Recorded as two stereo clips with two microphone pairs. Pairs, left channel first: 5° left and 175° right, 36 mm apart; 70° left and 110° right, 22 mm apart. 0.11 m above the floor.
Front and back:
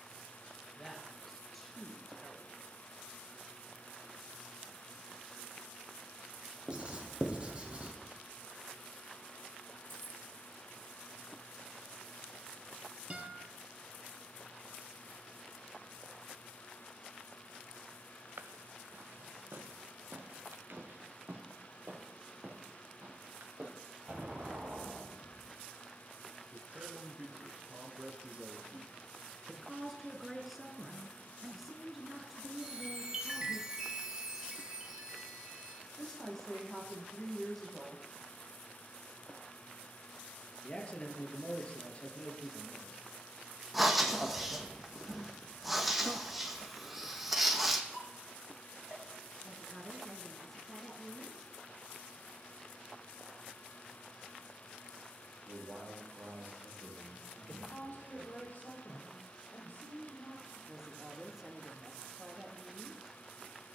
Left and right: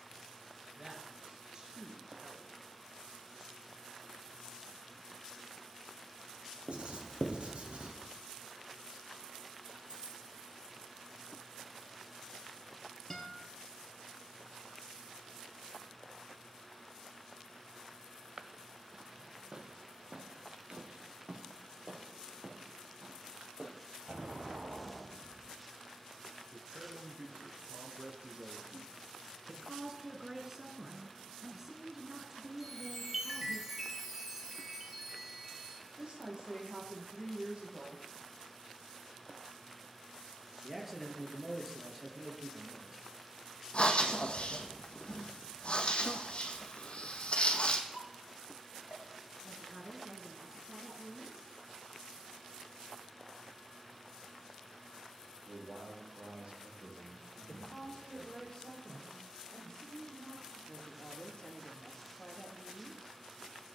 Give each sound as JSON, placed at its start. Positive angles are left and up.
{"t": 0.8, "sound": "a woman speaking", "azimuth_deg": -80, "distance_m": 2.0}
{"t": 6.7, "sound": "writing", "azimuth_deg": -125, "distance_m": 2.0}
{"t": 9.9, "sound": "keys jangling", "azimuth_deg": -155, "distance_m": 5.5}
{"t": 13.1, "sound": "a guitar", "azimuth_deg": 135, "distance_m": 1.8}
{"t": 18.4, "sound": "footsteps", "azimuth_deg": 180, "distance_m": 0.6}
{"t": 24.1, "sound": "an explosion", "azimuth_deg": -140, "distance_m": 2.0}
{"t": 26.5, "sound": "a man speaking", "azimuth_deg": -135, "distance_m": 1.7}
{"t": 29.5, "sound": "a woman speaking", "azimuth_deg": -90, "distance_m": 1.1}
{"t": 32.6, "sound": "a chime", "azimuth_deg": -140, "distance_m": 1.6}
{"t": 36.0, "sound": "a woman speaking", "azimuth_deg": -80, "distance_m": 3.5}
{"t": 40.6, "sound": "a man speaking", "azimuth_deg": -40, "distance_m": 2.5}
{"t": 43.7, "sound": "breathing", "azimuth_deg": 95, "distance_m": 1.5}
{"t": 47.9, "sound": "ticking", "azimuth_deg": -110, "distance_m": 4.0}
{"t": 49.4, "sound": "a woman speaking", "azimuth_deg": -75, "distance_m": 1.9}
{"t": 55.5, "sound": "a man speaking", "azimuth_deg": -145, "distance_m": 4.5}
{"t": 57.5, "sound": "a woman speaking", "azimuth_deg": 0, "distance_m": 3.0}
{"t": 60.7, "sound": "a woman speaking", "azimuth_deg": 115, "distance_m": 2.0}